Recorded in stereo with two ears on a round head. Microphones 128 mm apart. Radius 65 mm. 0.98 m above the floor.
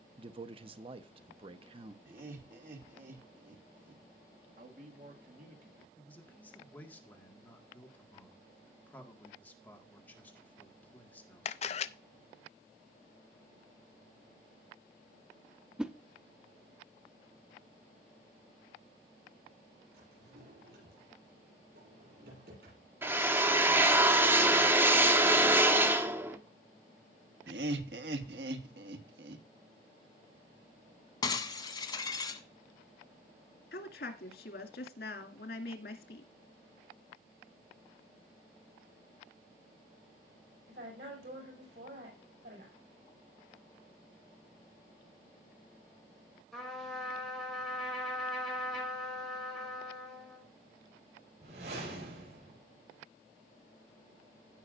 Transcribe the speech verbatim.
devoted his life to the Bray Count. I'll be more communicative. It was a piece of wasteland not built upon. Probably the spot where Chesterfield Place now. How attractive she was just now when I made my speech. If I had not adored her before, I, I don't know.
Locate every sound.
0.2 s a man speaking: 40° right (ahead or behind), 0.9 m
2.0 s laughter: 55° right (ahead or behind), 1.2 m
4.6 s a man speaking: 60° right (ahead or behind), 1.9 m
6.0 s a man speaking: 10° left (ahead or behind), 1.8 m
11.4 s a camera shutter: 45° left (ahead or behind), 0.5 m
15.8 s a whoosh: 5° right (ahead or behind), 0.6 m
19.9 s a drawer: 70° right (ahead or behind), 8 m
23.0 s a drill: 15° right (ahead or behind), 1.2 m
27.5 s laughter: 80° right, 1.4 m
31.2 s breaking glass: 25° left (ahead or behind), 1.3 m
33.7 s a woman speaking: 75° left (ahead or behind), 2 m
40.7 s a woman speaking: 75° right (ahead or behind), 6 m
46.5 s a trumpet: centre (ahead or behind), 4 m
51.4 s a whoosh: 70° right (ahead or behind), 4 m